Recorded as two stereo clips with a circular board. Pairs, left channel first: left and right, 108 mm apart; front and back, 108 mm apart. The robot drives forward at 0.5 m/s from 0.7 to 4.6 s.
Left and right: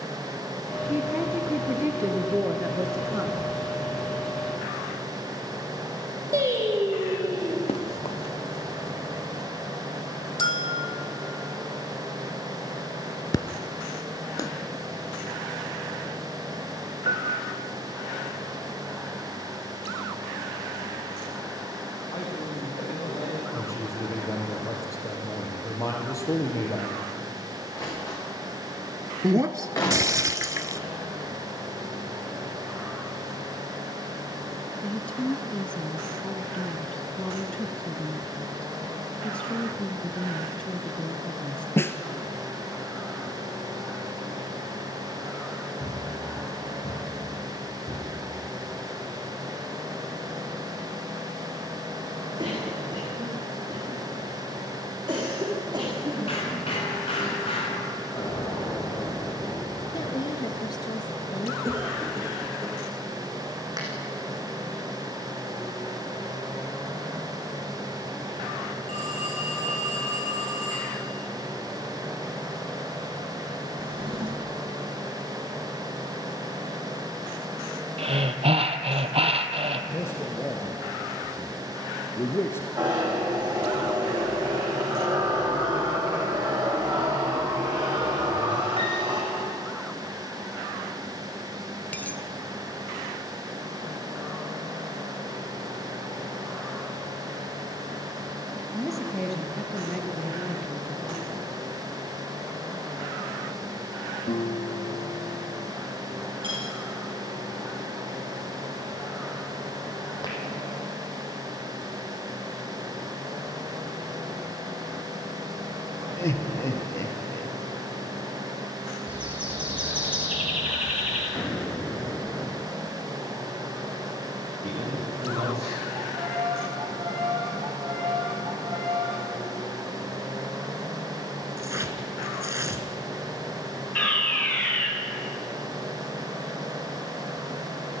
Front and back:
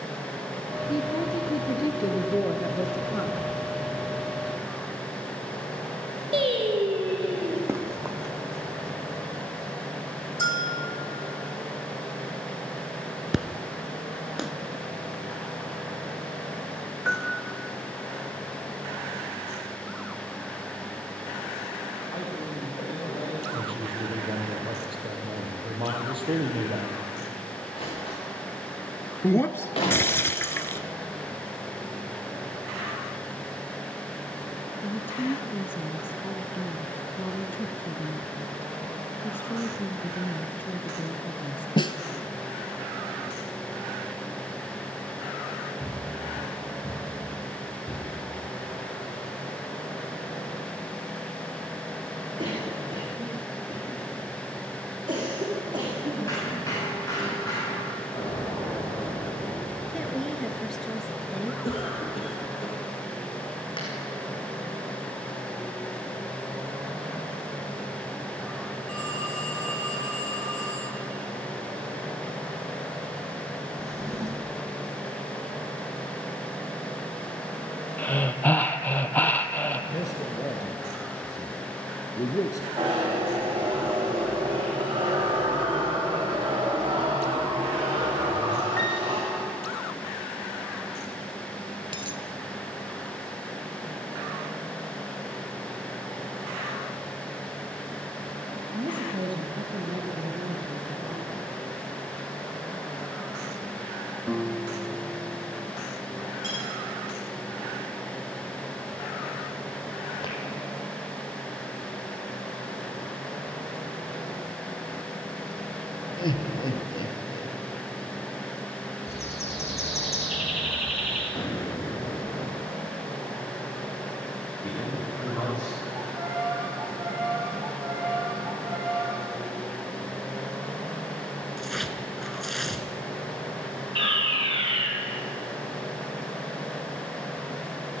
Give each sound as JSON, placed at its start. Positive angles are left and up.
{"t": 0.9, "sound": "a woman speaking", "azimuth_deg": -25, "distance_m": 2.5}
{"t": 6.3, "sound": "singing", "azimuth_deg": -150, "distance_m": 4.0}
{"t": 7.7, "sound": "running footsteps", "azimuth_deg": 115, "distance_m": 0.9}
{"t": 10.4, "sound": "a bell", "azimuth_deg": 50, "distance_m": 2.5}
{"t": 13.3, "sound": "an explosion", "azimuth_deg": 95, "distance_m": 0.5}
{"t": 17.1, "sound": "a piano", "azimuth_deg": -95, "distance_m": 0.7}
{"t": 22.1, "sound": "a man speaking", "azimuth_deg": 50, "distance_m": 8.5}
{"t": 23.5, "sound": "a man speaking", "azimuth_deg": 150, "distance_m": 3.5}
{"t": 27.8, "sound": "a door slam", "azimuth_deg": 30, "distance_m": 6.5}
{"t": 29.2, "sound": "breaking glass", "azimuth_deg": -55, "distance_m": 0.7}
{"t": 34.8, "sound": "a woman speaking", "azimuth_deg": 30, "distance_m": 1.1}
{"t": 41.8, "sound": "a snare drum", "azimuth_deg": 25, "distance_m": 1.0}
{"t": 45.8, "sound": "a thud", "azimuth_deg": 80, "distance_m": 7.5}
{"t": 52.4, "sound": "a cough", "azimuth_deg": -135, "distance_m": 8.0}
{"t": 56.3, "sound": "hammering", "azimuth_deg": 60, "distance_m": 7.0}
{"t": 58.1, "sound": "an explosion", "azimuth_deg": 45, "distance_m": 8.5}
{"t": 59.9, "sound": "a woman speaking", "azimuth_deg": 80, "distance_m": 1.8}
{"t": 61.6, "sound": "a cough", "azimuth_deg": -20, "distance_m": 3.5}
{"t": 63.8, "sound": "a finger snap", "azimuth_deg": -35, "distance_m": 5.0}
{"t": 68.9, "sound": "a phone ringing", "azimuth_deg": -75, "distance_m": 7.5}
{"t": 73.8, "sound": "a drawer", "azimuth_deg": -120, "distance_m": 2.0}
{"t": 78.0, "sound": "breathing", "azimuth_deg": -75, "distance_m": 1.0}
{"t": 79.9, "sound": "a man speaking", "azimuth_deg": 35, "distance_m": 1.4}
{"t": 82.8, "sound": "a zipper", "azimuth_deg": -135, "distance_m": 5.0}
{"t": 88.8, "sound": "a piano", "azimuth_deg": -70, "distance_m": 4.5}
{"t": 91.9, "sound": "a dropped coin", "azimuth_deg": 160, "distance_m": 1.0}
{"t": 98.7, "sound": "a woman speaking", "azimuth_deg": 180, "distance_m": 2.5}
{"t": 104.3, "sound": "a guitar", "azimuth_deg": 95, "distance_m": 1.3}
{"t": 106.4, "sound": "cutlery clinking", "azimuth_deg": -130, "distance_m": 5.0}
{"t": 110.2, "sound": "tapping", "azimuth_deg": 40, "distance_m": 3.5}
{"t": 116.2, "sound": "laughter", "azimuth_deg": 30, "distance_m": 2.5}
{"t": 119.1, "sound": "a bird", "azimuth_deg": -10, "distance_m": 3.0}
{"t": 121.3, "sound": "an explosion", "azimuth_deg": 35, "distance_m": 0.8}
{"t": 124.6, "sound": "a man speaking", "azimuth_deg": -75, "distance_m": 9.0}
{"t": 126.0, "sound": "a violin", "azimuth_deg": -115, "distance_m": 6.5}
{"t": 131.6, "sound": "tearing paper", "azimuth_deg": -85, "distance_m": 1.4}
{"t": 133.9, "sound": "a fire alarm", "azimuth_deg": 165, "distance_m": 4.0}